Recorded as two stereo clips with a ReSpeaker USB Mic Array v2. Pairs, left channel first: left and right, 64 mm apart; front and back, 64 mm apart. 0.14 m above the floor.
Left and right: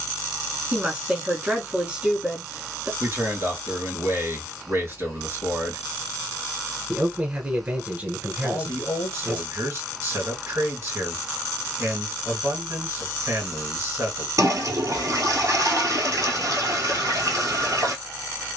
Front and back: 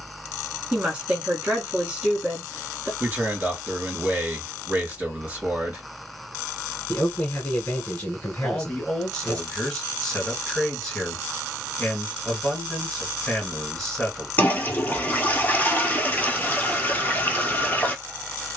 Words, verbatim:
He must think her dreadfully stupid. We turned off the ruined way, raced over the sward. The oak may have the advantage in comparison. All the old soldiers set up trades here, and abundance of families settled.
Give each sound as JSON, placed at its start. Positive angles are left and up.
{"t": 0.7, "sound": "a woman speaking", "azimuth_deg": -135, "distance_m": 1.5}
{"t": 3.0, "sound": "a man speaking", "azimuth_deg": -125, "distance_m": 2.5}
{"t": 6.9, "sound": "a man speaking", "azimuth_deg": -55, "distance_m": 1.1}
{"t": 8.4, "sound": "a man speaking", "azimuth_deg": -80, "distance_m": 2.0}
{"t": 14.4, "sound": "a toilet flushing", "azimuth_deg": -65, "distance_m": 0.7}